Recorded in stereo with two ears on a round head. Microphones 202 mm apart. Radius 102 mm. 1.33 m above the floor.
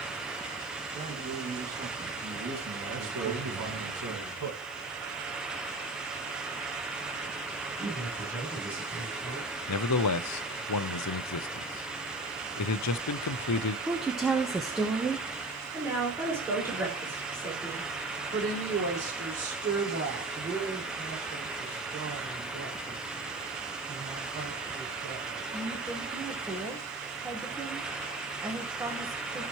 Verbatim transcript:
Nevertheless, one was in existence. It had just been completed. Won't you tell us a story? And now, let us go to breakfast, said he. Put in the oysters, stir that. Really careful to strong breakfast. And you've been careful, cried the king. I have promised to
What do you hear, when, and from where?
0.9 s a man speaking: 20° right (ahead or behind), 2.5 m; by 3.9 s 60° right (ahead or behind), 2.5 m
2.9 s a man speaking: 75° right (ahead or behind), 1.8 m
7.8 s a man speaking: 10° left (ahead or behind), 8 m
9.7 s a man speaking: 80° left, 0.5 m
13.9 s a woman speaking: centre (ahead or behind), 0.9 m
15.7 s a woman speaking: 10° right (ahead or behind), 4.5 m
18.3 s a woman speaking: 45° right (ahead or behind), 4 m
20.4 s a man speaking: 30° right (ahead or behind), 5 m
25.5 s a woman speaking: 10° right (ahead or behind), 1.3 m